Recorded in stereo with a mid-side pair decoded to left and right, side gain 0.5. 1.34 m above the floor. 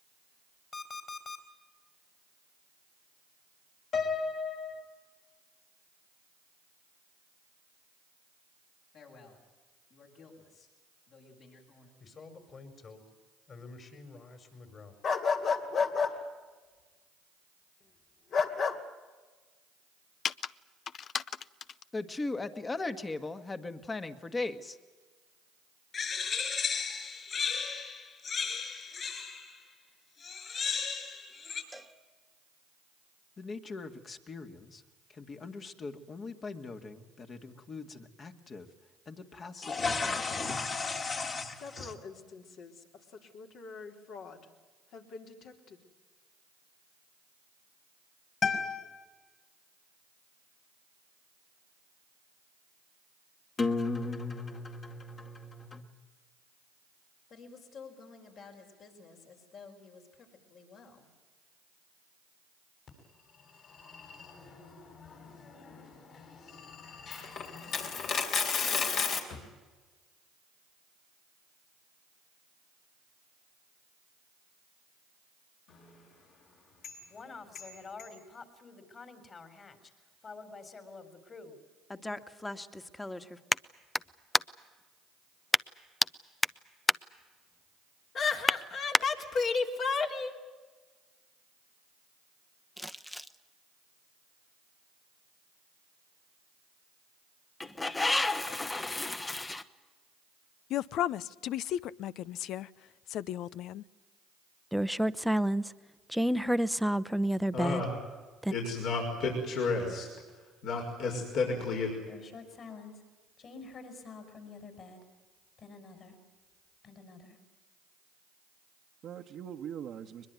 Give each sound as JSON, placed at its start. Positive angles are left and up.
{"t": 0.7, "sound": "an alarm clock", "azimuth_deg": 40, "distance_m": 3.5}
{"t": 3.9, "sound": "a piano", "azimuth_deg": 55, "distance_m": 4.0}
{"t": 8.9, "sound": "a man speaking", "azimuth_deg": 70, "distance_m": 8.5}
{"t": 12.0, "sound": "a man speaking", "azimuth_deg": 45, "distance_m": 5.0}
{"t": 15.0, "sound": "a dog barking", "azimuth_deg": 55, "distance_m": 2.5}
{"t": 20.2, "sound": "typing on a keyboard", "azimuth_deg": 55, "distance_m": 0.6}
{"t": 21.9, "sound": "a woman speaking", "azimuth_deg": 30, "distance_m": 1.7}
{"t": 25.9, "sound": "a bird", "azimuth_deg": 45, "distance_m": 6.0}
{"t": 31.7, "sound": "a cowbell", "azimuth_deg": -5, "distance_m": 1.5}
{"t": 33.4, "sound": "a man speaking", "azimuth_deg": 45, "distance_m": 2.0}
{"t": 39.6, "sound": "a toilet flushing", "azimuth_deg": 45, "distance_m": 2.5}
{"t": 41.6, "sound": "a woman speaking", "azimuth_deg": 70, "distance_m": 4.0}
{"t": 48.4, "sound": "a guitar", "azimuth_deg": 50, "distance_m": 6.0}
{"t": 53.6, "sound": "a guitar", "azimuth_deg": 40, "distance_m": 2.0}
{"t": 57.3, "sound": "a woman speaking", "azimuth_deg": 65, "distance_m": 6.0}
{"t": 62.9, "sound": "a phone ringing", "azimuth_deg": 60, "distance_m": 8.0}
{"t": 67.1, "sound": "a dropped coin", "azimuth_deg": 60, "distance_m": 3.5}
{"t": 69.3, "sound": "a drawer", "azimuth_deg": 55, "distance_m": 3.5}
{"t": 75.7, "sound": "a bicycle bell", "azimuth_deg": 65, "distance_m": 8.5}
{"t": 77.1, "sound": "a woman speaking", "azimuth_deg": 40, "distance_m": 4.0}
{"t": 81.9, "sound": "a woman speaking", "azimuth_deg": 20, "distance_m": 1.8}
{"t": 83.5, "sound": "a clap", "azimuth_deg": 20, "distance_m": 0.5}
{"t": 88.2, "sound": "laughter", "azimuth_deg": 55, "distance_m": 3.5}
{"t": 92.8, "sound": "crumpling", "azimuth_deg": 10, "distance_m": 1.0}
{"t": 97.6, "sound": "a bird", "azimuth_deg": 20, "distance_m": 1.1}
{"t": 100.7, "sound": "a woman speaking", "azimuth_deg": 70, "distance_m": 0.6}
{"t": 104.7, "sound": "a woman speaking", "azimuth_deg": 5, "distance_m": 0.8}
{"t": 107.5, "sound": "a man speaking", "azimuth_deg": 70, "distance_m": 6.0}
{"t": 112.1, "sound": "a woman speaking", "azimuth_deg": 55, "distance_m": 7.0}
{"t": 119.0, "sound": "a man speaking", "azimuth_deg": -60, "distance_m": 1.2}